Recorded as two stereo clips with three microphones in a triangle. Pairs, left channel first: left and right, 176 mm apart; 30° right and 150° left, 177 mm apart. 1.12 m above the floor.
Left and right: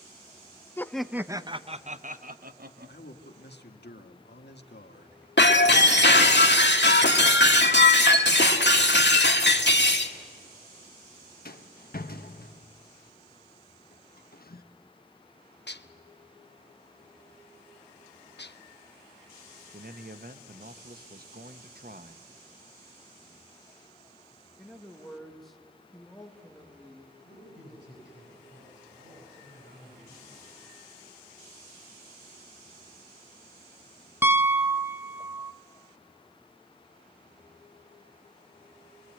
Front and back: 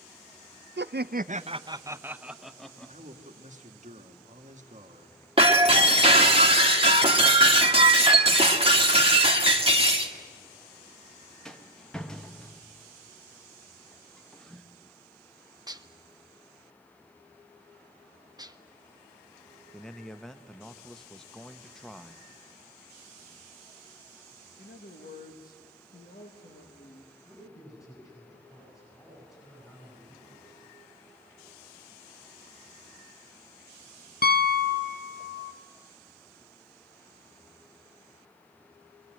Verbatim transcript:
I will put Mister Durham on his guard. In any event, the Nautilus was going to try. In other words, he ultimately would be taken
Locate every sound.
0.8 s laughter: 165° left, 0.6 m; by 3.0 s 115° right, 1.3 m
2.9 s a man speaking: 105° left, 1.6 m
5.4 s breaking glass: 95° left, 1.6 m
11.4 s a rattle: 55° left, 1.0 m
15.7 s dishes clattering: 85° left, 0.7 m
19.7 s a man speaking: 115° right, 0.9 m
24.6 s a man speaking: straight ahead, 2 m
27.2 s a man speaking: 100° right, 10 m
34.2 s a piano: 10° right, 0.7 m